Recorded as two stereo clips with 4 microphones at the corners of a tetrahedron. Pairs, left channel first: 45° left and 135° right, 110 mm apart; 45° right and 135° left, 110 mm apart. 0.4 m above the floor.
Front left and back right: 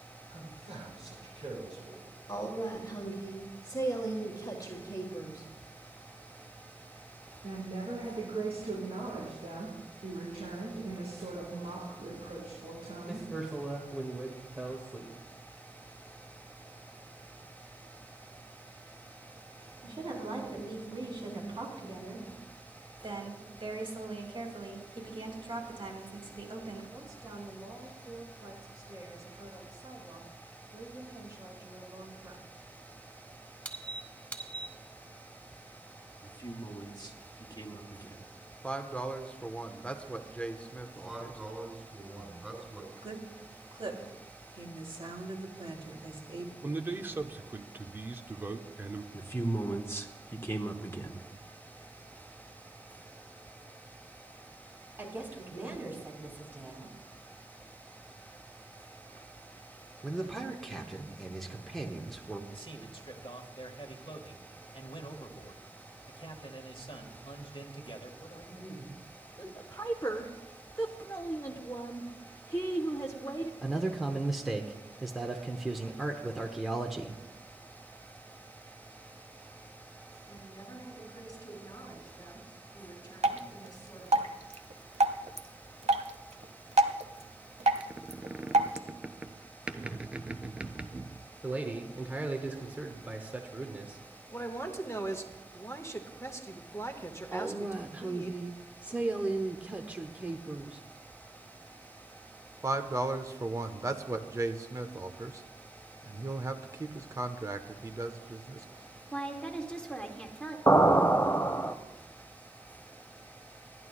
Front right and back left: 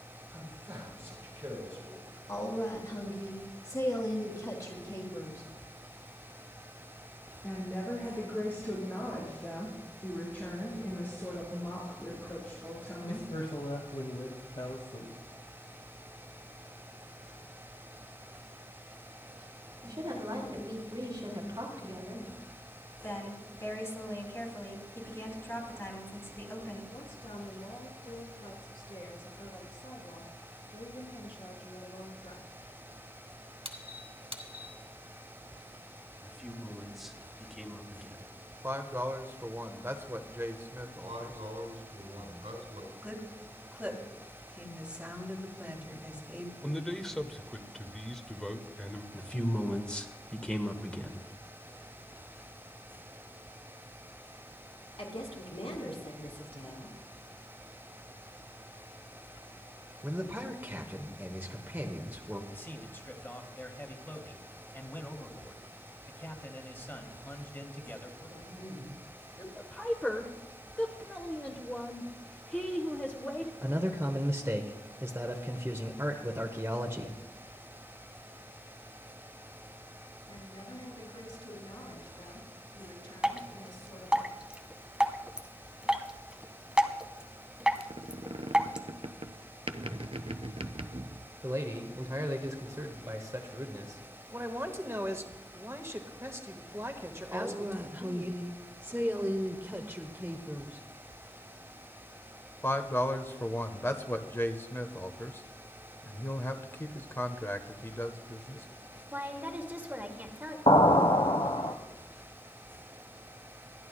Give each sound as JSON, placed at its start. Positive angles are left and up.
{"t": 0.3, "sound": "a man speaking", "azimuth_deg": -160, "distance_m": 6.5}
{"t": 2.3, "sound": "a woman speaking", "azimuth_deg": 0, "distance_m": 1.9}
{"t": 7.4, "sound": "a woman speaking", "azimuth_deg": -115, "distance_m": 4.0}
{"t": 13.0, "sound": "a man speaking", "azimuth_deg": -55, "distance_m": 1.5}
{"t": 19.8, "sound": "a woman speaking", "azimuth_deg": -175, "distance_m": 4.5}
{"t": 23.0, "sound": "a woman speaking", "azimuth_deg": -105, "distance_m": 3.0}
{"t": 26.9, "sound": "a woman speaking", "azimuth_deg": -80, "distance_m": 4.0}
{"t": 33.6, "sound": "a squeak", "azimuth_deg": 120, "distance_m": 1.7}
{"t": 36.2, "sound": "a man speaking", "azimuth_deg": 50, "distance_m": 1.5}
{"t": 38.6, "sound": "a man speaking", "azimuth_deg": 110, "distance_m": 0.9}
{"t": 41.0, "sound": "a man speaking", "azimuth_deg": 145, "distance_m": 5.0}
{"t": 43.0, "sound": "a woman speaking", "azimuth_deg": -150, "distance_m": 2.0}
{"t": 46.6, "sound": "a man speaking", "azimuth_deg": -125, "distance_m": 0.8}
{"t": 49.1, "sound": "a man speaking", "azimuth_deg": 20, "distance_m": 1.0}
{"t": 55.0, "sound": "a woman speaking", "azimuth_deg": -65, "distance_m": 3.5}
{"t": 60.0, "sound": "a man speaking", "azimuth_deg": 125, "distance_m": 1.1}
{"t": 62.5, "sound": "a man speaking", "azimuth_deg": 20, "distance_m": 1.4}
{"t": 68.2, "sound": "a man speaking", "azimuth_deg": -5, "distance_m": 2.5}
{"t": 69.5, "sound": "a woman speaking", "azimuth_deg": 20, "distance_m": 0.9}
{"t": 73.6, "sound": "a man speaking", "azimuth_deg": 140, "distance_m": 1.0}
{"t": 80.3, "sound": "a woman speaking", "azimuth_deg": -10, "distance_m": 4.5}
{"t": 83.2, "sound": "dripping", "azimuth_deg": -145, "distance_m": 0.8}
{"t": 87.8, "sound": "a squeak", "azimuth_deg": 150, "distance_m": 0.7}
{"t": 91.4, "sound": "a man speaking", "azimuth_deg": 160, "distance_m": 1.0}
{"t": 94.3, "sound": "a man speaking", "azimuth_deg": 90, "distance_m": 1.2}
{"t": 97.3, "sound": "a woman speaking", "azimuth_deg": 170, "distance_m": 0.8}
{"t": 102.6, "sound": "a man speaking", "azimuth_deg": -95, "distance_m": 0.9}
{"t": 109.1, "sound": "a woman speaking", "azimuth_deg": 105, "distance_m": 1.3}
{"t": 110.7, "sound": "an explosion", "azimuth_deg": -20, "distance_m": 0.9}